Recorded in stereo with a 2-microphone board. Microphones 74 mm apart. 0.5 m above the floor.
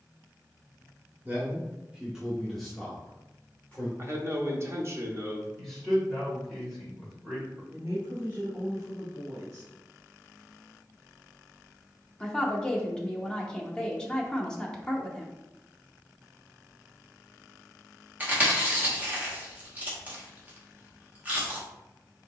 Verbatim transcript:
Then he told me to stop. From I had no intention of He stood now gazing with great They made provision only for the boys. My father gave him to me when I came of age, and I promised not to part with him.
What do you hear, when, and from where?
1.2 s a man speaking: 25° right (ahead or behind), 1.0 m; by 3.9 s 20° left (ahead or behind), 1.5 m
4.0 s a man speaking: 35° right (ahead or behind), 0.8 m
5.6 s a man speaking: 5° left (ahead or behind), 2.0 m
7.7 s a woman speaking: 30° right (ahead or behind), 1.7 m
12.2 s a woman speaking: 10° left (ahead or behind), 0.7 m
18.2 s chewing: 20° right (ahead or behind), 1.1 m